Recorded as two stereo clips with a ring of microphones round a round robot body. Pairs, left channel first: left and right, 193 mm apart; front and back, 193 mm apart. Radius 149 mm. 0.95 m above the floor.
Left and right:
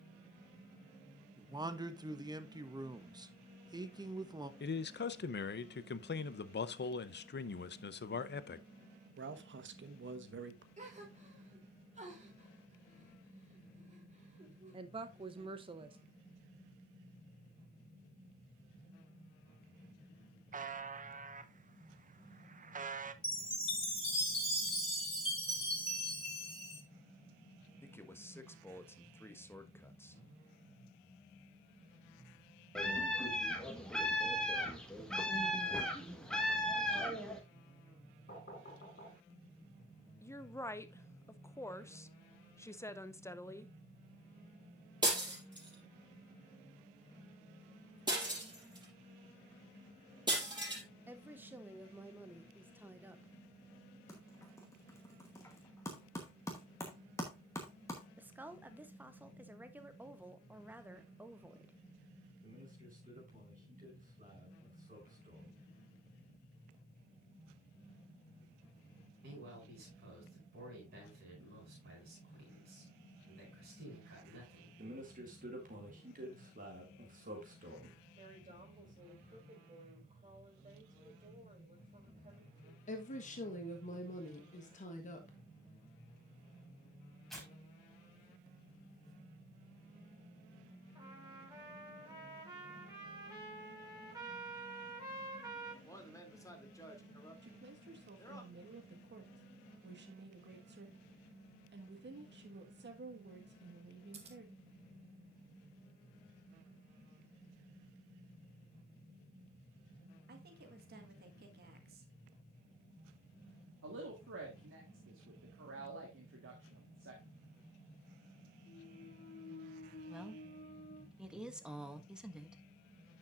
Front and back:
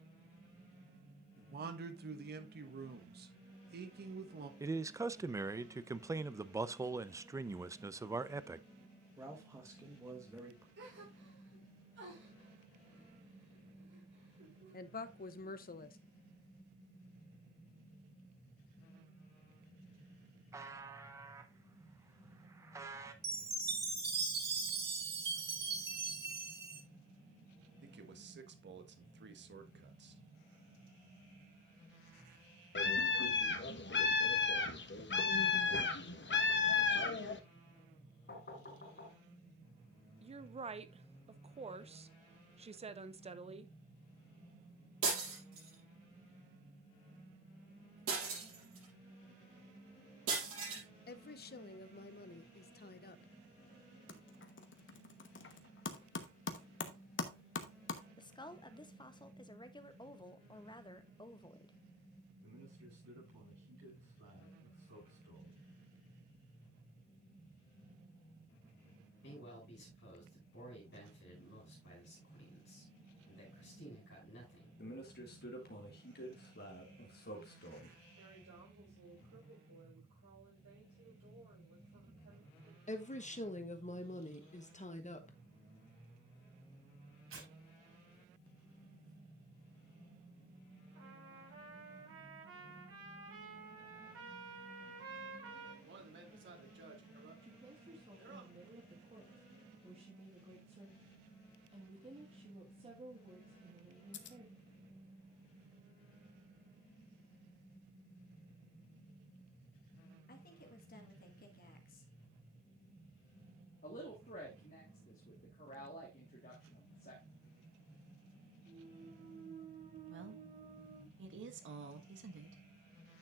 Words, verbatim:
He wandered through the empty rooms, aching with lump. It is customary to complain of the bustle and strenuousness of our epoch. Ralph Huskin was very... And Buck was merciless. I think it was six bullets and three sword cuts. You're right, of course, she said unsteadily. Every shilling of my money is tied up. The skull of this fossil is a regular oval, or rather, ovoid. The minister stood upon a heated slab of soapstone. It may well be supposed that Borri benefited most by this acquaintance, and that Christina got nothing. The minister stood upon a heated slab of soapstone. Harry Doppels in a purple one crawling back to the door and went from a coat. Every shilling of my money is tied up. One of the men beside the judge interrupted. She placed herself in the middle of the court, where she made a great circle, and within it she wrote several words in a waving pen. I think it was done with a pickaxe. A little thread connects this with the chorale-like introduction of the second. Well, it is all, isn't it?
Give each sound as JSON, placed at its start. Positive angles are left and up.
{"t": 1.4, "sound": "a man speaking", "azimuth_deg": -160, "distance_m": 1.1}
{"t": 4.6, "sound": "a man speaking", "azimuth_deg": 105, "distance_m": 0.7}
{"t": 9.2, "sound": "a man speaking", "azimuth_deg": -105, "distance_m": 1.3}
{"t": 10.8, "sound": "a gasp", "azimuth_deg": -145, "distance_m": 2.5}
{"t": 14.7, "sound": "a woman speaking", "azimuth_deg": -30, "distance_m": 0.7}
{"t": 20.5, "sound": "a buzzer", "azimuth_deg": -110, "distance_m": 0.8}
{"t": 23.2, "sound": "a chime", "azimuth_deg": 150, "distance_m": 6.0}
{"t": 27.8, "sound": "a man speaking", "azimuth_deg": 170, "distance_m": 1.5}
{"t": 32.8, "sound": "a scream", "azimuth_deg": 5, "distance_m": 1.3}
{"t": 38.3, "sound": "knocking", "azimuth_deg": 30, "distance_m": 3.5}
{"t": 40.2, "sound": "a woman speaking", "azimuth_deg": 155, "distance_m": 0.9}
{"t": 45.0, "sound": "breaking glass", "azimuth_deg": -160, "distance_m": 6.0}
{"t": 51.1, "sound": "a woman speaking", "azimuth_deg": -10, "distance_m": 0.7}
{"t": 54.1, "sound": "typing on a keyboard", "azimuth_deg": 10, "distance_m": 1.1}
{"t": 58.2, "sound": "a woman speaking", "azimuth_deg": -20, "distance_m": 0.8}
{"t": 62.4, "sound": "a man speaking", "azimuth_deg": -140, "distance_m": 5.0}
{"t": 69.2, "sound": "a man speaking", "azimuth_deg": -45, "distance_m": 4.5}
{"t": 74.8, "sound": "a man speaking", "azimuth_deg": -40, "distance_m": 2.0}
{"t": 78.2, "sound": "a woman speaking", "azimuth_deg": -145, "distance_m": 5.5}
{"t": 82.9, "sound": "a woman speaking", "azimuth_deg": 45, "distance_m": 1.1}
{"t": 87.3, "sound": "tearing paper", "azimuth_deg": 180, "distance_m": 5.0}
{"t": 91.0, "sound": "a trumpet", "azimuth_deg": -160, "distance_m": 4.5}
{"t": 95.8, "sound": "a man speaking", "azimuth_deg": 165, "distance_m": 3.0}
{"t": 97.4, "sound": "a woman speaking", "azimuth_deg": -115, "distance_m": 1.6}
{"t": 104.1, "sound": "scissors", "azimuth_deg": -30, "distance_m": 0.8}
{"t": 110.3, "sound": "a woman speaking", "azimuth_deg": -50, "distance_m": 1.5}
{"t": 113.8, "sound": "a woman speaking", "azimuth_deg": -60, "distance_m": 1.5}
{"t": 118.7, "sound": "a clunk", "azimuth_deg": 135, "distance_m": 1.5}
{"t": 120.1, "sound": "a woman speaking", "azimuth_deg": -175, "distance_m": 1.5}